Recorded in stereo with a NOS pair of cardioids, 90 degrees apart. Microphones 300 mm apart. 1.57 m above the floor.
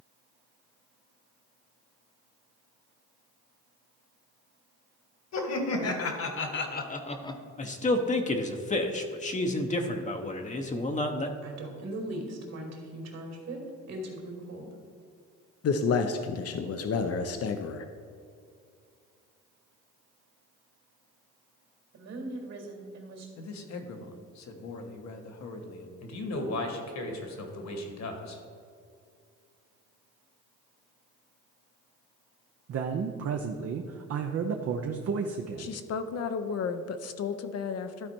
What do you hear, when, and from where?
5.3 s laughter: 60° left, 1.8 m; by 7.4 s 10° left, 1.1 m
7.6 s a man speaking: 25° left, 0.8 m
11.4 s a woman speaking: 60° right, 2.5 m
15.6 s a man speaking: 55° left, 0.7 m
21.9 s a woman speaking: 60° right, 2.5 m
23.4 s a man speaking: 70° left, 1.2 m
26.0 s a man speaking: 65° left, 1.8 m
32.7 s a man speaking: 55° right, 0.7 m
35.6 s a woman speaking: 55° left, 0.7 m